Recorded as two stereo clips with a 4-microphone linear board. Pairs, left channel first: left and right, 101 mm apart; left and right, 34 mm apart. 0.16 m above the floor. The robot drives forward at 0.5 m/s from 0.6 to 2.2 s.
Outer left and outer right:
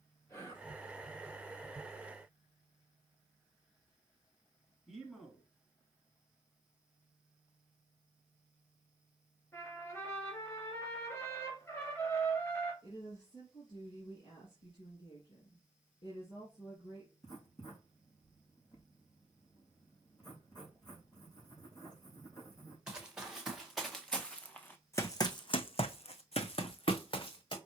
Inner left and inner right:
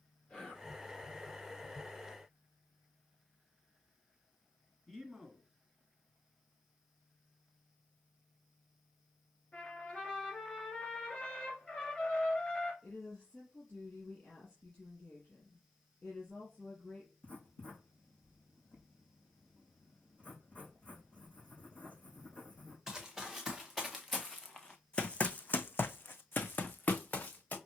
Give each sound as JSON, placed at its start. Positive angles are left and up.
{"t": 0.3, "sound": "whispering", "side_deg": 25, "distance_m": 3.5}
{"t": 4.9, "sound": "a man speaking", "side_deg": 0, "distance_m": 1.6}
{"t": 9.5, "sound": "a trumpet", "side_deg": 25, "distance_m": 2.0}
{"t": 12.8, "sound": "a woman speaking", "side_deg": 45, "distance_m": 3.0}
{"t": 17.2, "sound": "writing", "side_deg": 40, "distance_m": 4.0}
{"t": 22.9, "sound": "running footsteps", "side_deg": -10, "distance_m": 1.6}